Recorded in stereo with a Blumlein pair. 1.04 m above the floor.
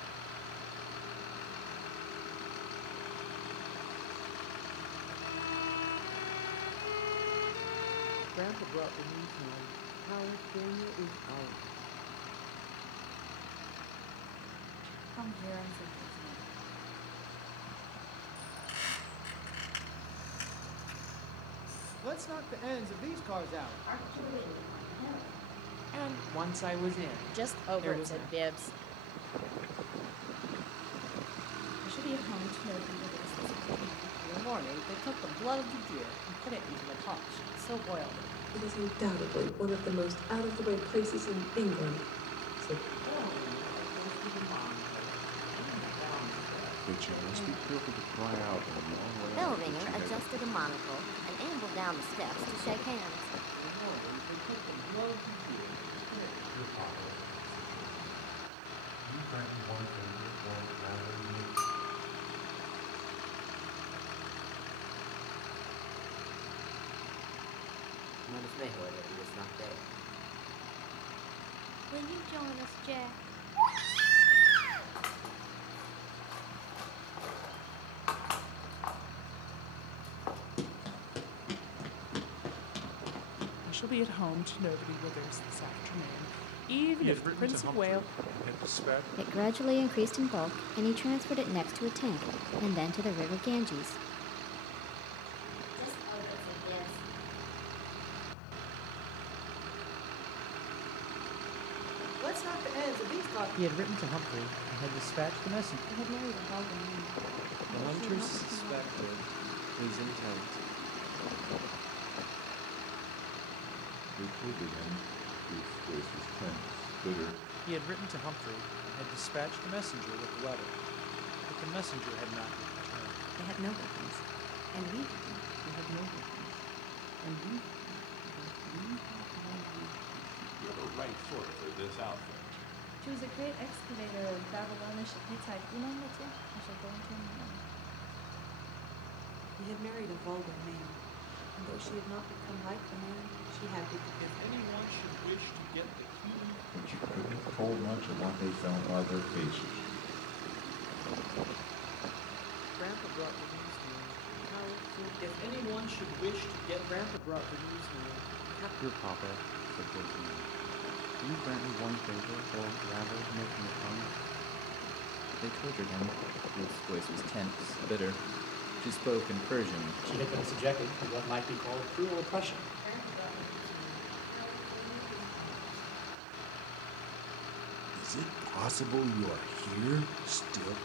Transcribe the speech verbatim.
Grandpa brought the news home. California is out. Come here and sit with me. Let's knock the ends of these cars out. And once I was in. Just over it, said Bibbs. I should be at home to know people this is happening. In the morning, they took the blood of the deer and put it into the pot. So boiled it. It is undoubtedly one of the most out-of-the-way places in England. So, the chair must be careful to cry out in a long way. Bellringer adjusted a monocle and ambled down the steps to shake hands. Will you join us, Jack? I shall be at home to Nobody Withers this afternoon, even if the Prince of Wales... It gradually increased in bulk, and he transferred it next to a tank, and then to the river Ganges. Let's knock the ends of these cars. He had written to Humphrey and had dispatched the message. He had married a dog and the hunters suspected his intent. They quoted him. His voice was tense, bitter. He had written to Humphrey and had dispatched a messenger with the letter, but the messenger had not returned. They had no weapons, and we they had no weapons, and we You're the right sort for this outfit. She was a great excavator of Babylonish Hittite women, I shall go into him now. He had married a vulgar man, and though she had not become like the man, she had become. If anyone should wish to get the key, but you couldn't have told much of what they found by their faces. Grandpa brought the news to me. If anyone should wish to get Grandpa brought the news to me. Dear Papa, said Rosamund, will you grant me one favor, or rather, make me a promise? They tortured him. His voice was tense, bitter. She spoke in Persian. She had been subjected to what might be called cruel oppression. Is it possible you are here, still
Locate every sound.
5.2 s a violin: 65° left, 0.5 m
8.4 s a woman speaking: 55° left, 0.6 m
15.1 s a woman speaking: 30° right, 2.5 m
18.4 s a squeak: 60° left, 7 m
22.0 s a man speaking: 15° right, 1.9 m
23.9 s a woman speaking: 65° left, 7.5 m
25.9 s a woman speaking: 20° right, 1.9 m
27.3 s a woman speaking: 25° right, 0.6 m
31.8 s a woman speaking: 5° right, 2 m
34.2 s a man speaking: 5° left, 1.8 m
38.5 s a woman speaking: 20° left, 4 m
42.9 s a woman speaking: 65° left, 6 m
46.8 s a man speaking: 40° right, 1.4 m
49.2 s a woman speaking: 15° right, 0.7 m
53.5 s a man speaking: 65° right, 1.4 m
56.5 s a man speaking: 55° left, 7 m
61.6 s a bell: 10° left, 1.6 m
68.2 s a man speaking: 10° right, 3.5 m
71.9 s a woman speaking: 45° right, 1.1 m
73.6 s a baby crying: 40° right, 1.9 m
75.0 s scissors: 40° left, 1.9 m
80.6 s running footsteps: 30° left, 5 m
83.7 s a woman speaking: 50° left, 0.5 m
87.0 s a man speaking: 65° right, 0.9 m
89.2 s a woman speaking: 20° left, 0.7 m
95.8 s a woman speaking: 70° left, 3.5 m
102.2 s a man speaking: 20° right, 3 m
103.6 s a man speaking: 20° right, 0.6 m
105.9 s a woman speaking: 10° right, 1.5 m
107.7 s a man speaking: 45° right, 1.1 m
114.2 s a man speaking: 10° right, 1.7 m
117.7 s a man speaking: 10° left, 0.8 m
123.4 s a woman speaking: 5° left, 1.2 m
125.7 s a woman speaking: 40° right, 1.3 m
130.6 s a man speaking: 35° left, 3 m
133.0 s a woman speaking: 20° right, 2.5 m
135.7 s a woman speaking: 10° right, 1.0 m
139.6 s a woman speaking: 20° right, 4 m
144.2 s a man speaking: 70° right, 0.8 m
146.7 s a man speaking: 35° left, 5 m
152.8 s a woman speaking: 45° left, 1.0 m
155.2 s a man speaking: 25° left, 5 m
156.9 s a woman speaking: 40° left, 2 m
158.8 s a man speaking: 20° right, 0.9 m
165.4 s a man speaking: 5° left, 1.1 m
170.1 s a man speaking: 10° left, 4 m
172.8 s a woman speaking: 70° left, 5.5 m
177.9 s a man speaking: 45° right, 1.1 m